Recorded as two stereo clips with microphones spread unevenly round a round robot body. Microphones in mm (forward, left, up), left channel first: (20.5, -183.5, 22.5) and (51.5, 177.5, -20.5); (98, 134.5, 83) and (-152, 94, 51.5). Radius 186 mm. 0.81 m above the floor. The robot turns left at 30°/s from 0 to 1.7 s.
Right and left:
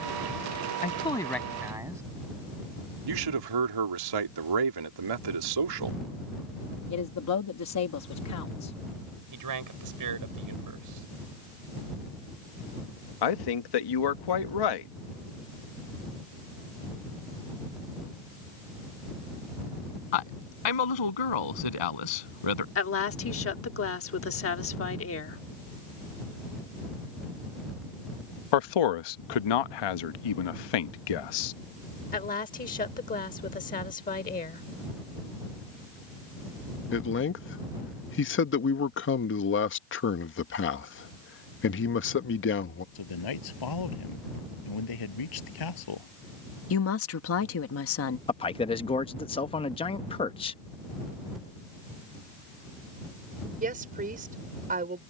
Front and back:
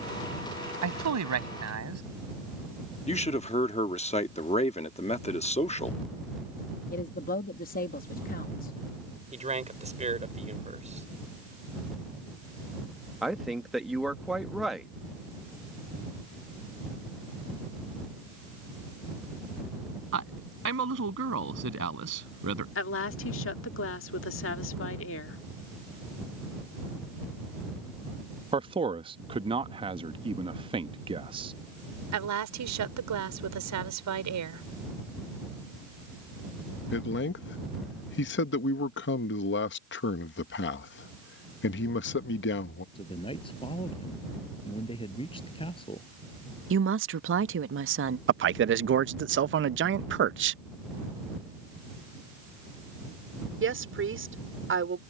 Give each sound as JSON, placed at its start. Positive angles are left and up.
{"t": 0.8, "sound": "a man speaking", "azimuth_deg": -165}
{"t": 3.1, "sound": "a man speaking", "azimuth_deg": 75}
{"t": 6.9, "sound": "a woman speaking", "azimuth_deg": -50}
{"t": 9.3, "sound": "a man speaking", "azimuth_deg": 125}
{"t": 13.2, "sound": "a woman speaking", "azimuth_deg": -85}
{"t": 20.1, "sound": "a man speaking", "azimuth_deg": -120}
{"t": 22.8, "sound": "a woman speaking", "azimuth_deg": -40}
{"t": 28.5, "sound": "a man speaking", "azimuth_deg": -105}
{"t": 32.1, "sound": "a woman speaking", "azimuth_deg": -165}
{"t": 36.9, "sound": "a man speaking", "azimuth_deg": -35}
{"t": 43.0, "sound": "a man speaking", "azimuth_deg": -65}
{"t": 46.7, "sound": "a woman speaking", "azimuth_deg": -150}
{"t": 48.3, "sound": "a man speaking", "azimuth_deg": -175}
{"t": 53.6, "sound": "a woman speaking", "azimuth_deg": 155}